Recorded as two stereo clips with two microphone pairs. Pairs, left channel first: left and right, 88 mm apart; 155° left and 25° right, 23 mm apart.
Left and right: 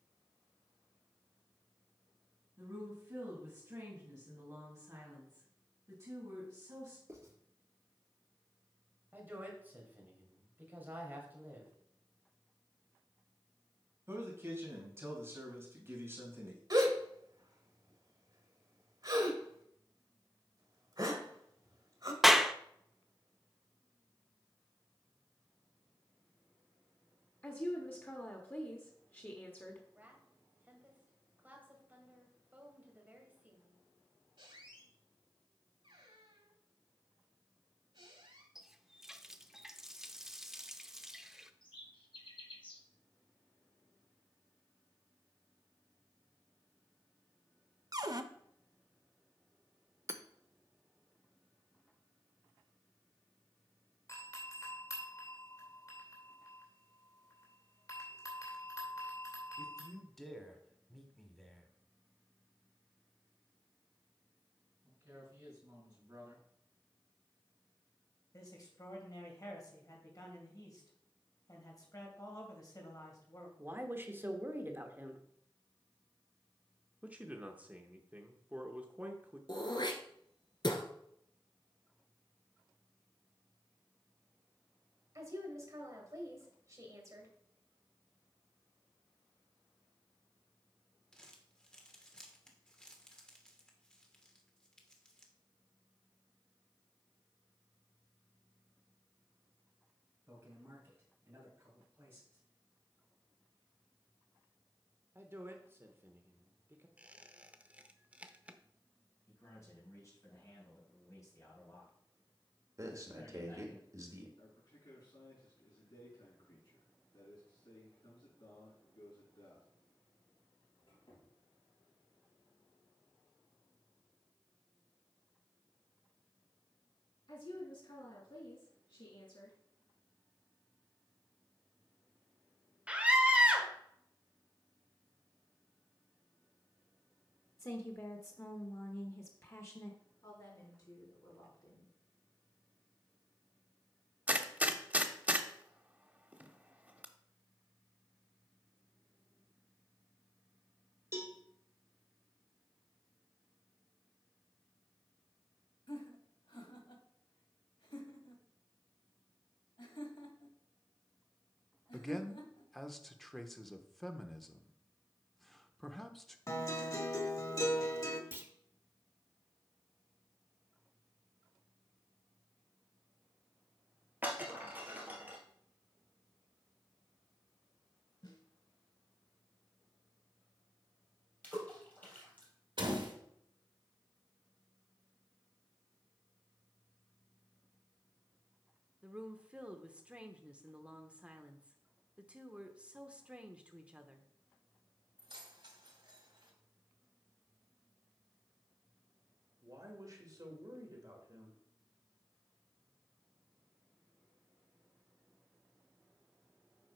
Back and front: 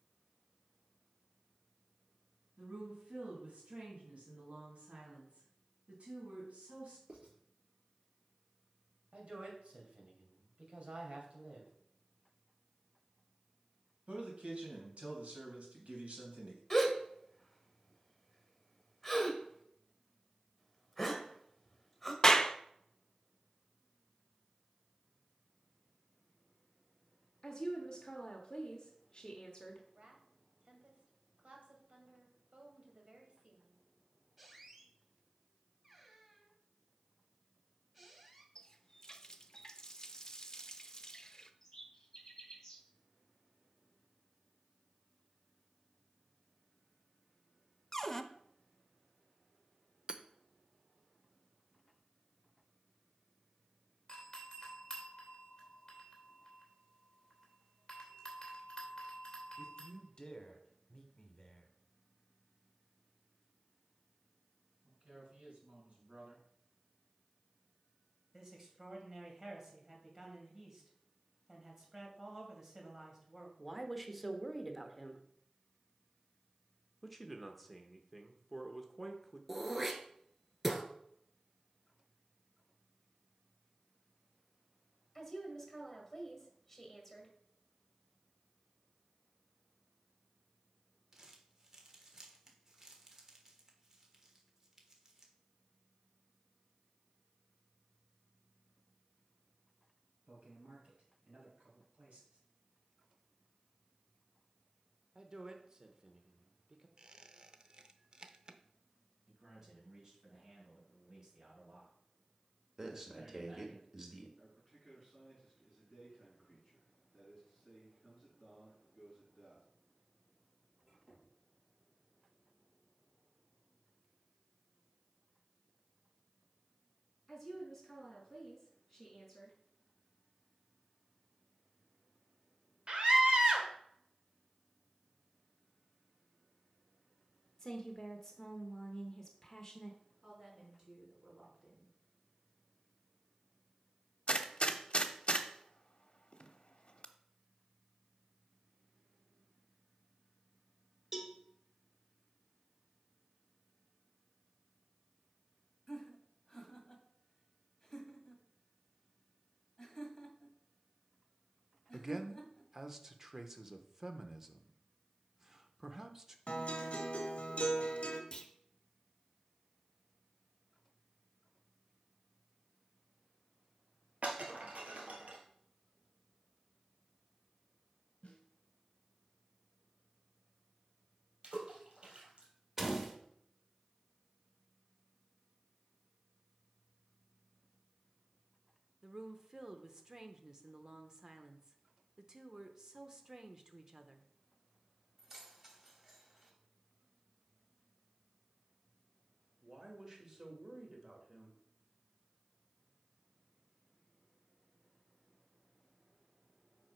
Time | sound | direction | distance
2.6 | a woman speaking | 40° right | 3 m
7.1 | writing | 30° right | 3.5 m
9.1 | a man speaking | 25° right | 2.5 m
14.1 | a man speaking | 30° right | 3 m
16.7 | a gasp | 115° right | 1.5 m
22.2 | a clap | 175° right | 0.6 m
27.4 | a woman speaking | 140° left | 1.1 m
29.9 | a woman speaking | 20° right | 2.5 m
34.4 | a squeak | 100° right | 1.6 m
38.5 | a running tap | 170° right | 0.5 m
41.6 | a bird | 95° left | 1.5 m
47.9 | a cupboard door | 125° right | 0.6 m
50.1 | hammering | 55° right | 0.7 m
54.1 | a doorbell | 110° left | 2.5 m
59.6 | a man speaking | straight behind | 1.5 m
64.8 | a man speaking | 25° right | 3 m
68.3 | a man speaking | 50° left | 2.5 m
73.6 | a woman speaking | 105° right | 1.0 m
77.0 | a man speaking | 105° right | 0.7 m
79.5 | throat clearing | 65° left | 1.2 m
85.2 | a woman speaking | 115° right | 1.7 m
91.1 | crumpling | 20° left | 1.4 m
100.3 | a man speaking | 30° right | 3 m
105.2 | a man speaking | 55° right | 1.0 m
107.0 | a squeak | 25° right | 0.6 m
109.3 | a man speaking | 45° left | 3.5 m
112.8 | a man speaking | 75° right | 1.8 m
114.4 | a man speaking | 70° left | 5 m
120.8 | a squeak | 65° left | 5 m
127.3 | a woman speaking | 70° left | 4.5 m
132.9 | a scream | 20° right | 1.6 m
137.6 | a woman speaking | 100° left | 0.9 m
140.2 | a woman speaking | 50° left | 4 m
144.3 | a gunshot | 160° right | 0.8 m
151.1 | a cowbell | 70° right | 1.3 m
155.9 | laughter | 95° left | 2 m
161.9 | a man speaking | 10° left | 0.8 m
166.5 | a guitar | 140° left | 1.2 m
168.3 | a clunk | 145° right | 0.8 m
174.2 | breaking glass | 20° right | 2 m
178.2 | a snare drum | 120° left | 2.0 m
181.4 | a splash | 20° left | 3 m
182.8 | a door slam | 90° right | 2.5 m
189.0 | a woman speaking | 30° right | 0.8 m
195.2 | keys jangling | 95° right | 1.7 m
199.6 | a woman speaking | 70° right | 1.9 m